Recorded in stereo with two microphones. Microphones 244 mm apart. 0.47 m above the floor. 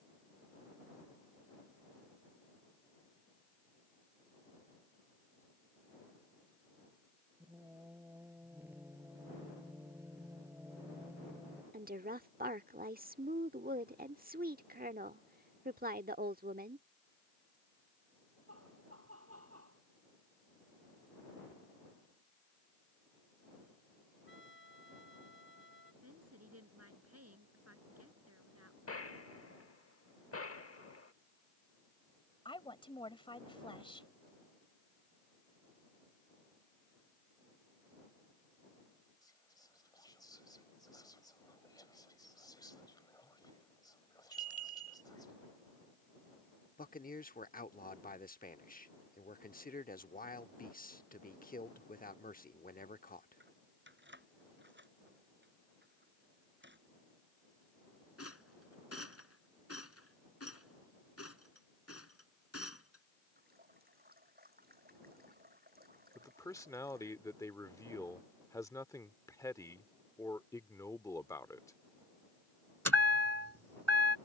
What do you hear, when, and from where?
7.4 s singing: 10° right (ahead or behind)
11.7 s a woman speaking: 40° right (ahead or behind)
18.5 s laughter: 70° right (ahead or behind)
24.3 s a trumpet: 50° left (ahead or behind)
26.0 s a woman speaking: 80° right
28.9 s a gunshot: 70° left (ahead or behind)
32.5 s a woman speaking: 20° left (ahead or behind)
39.2 s whispering: 15° left (ahead or behind)
44.3 s a bell: 70° left (ahead or behind)
46.8 s a man speaking: 35° left (ahead or behind)
53.4 s keys jangling: 50° right (ahead or behind)
58.2 s a rattle: 75° left (ahead or behind)
63.4 s a running tap: 40° right (ahead or behind)
66.2 s a man speaking: 15° left (ahead or behind)
72.8 s a chime: 80° right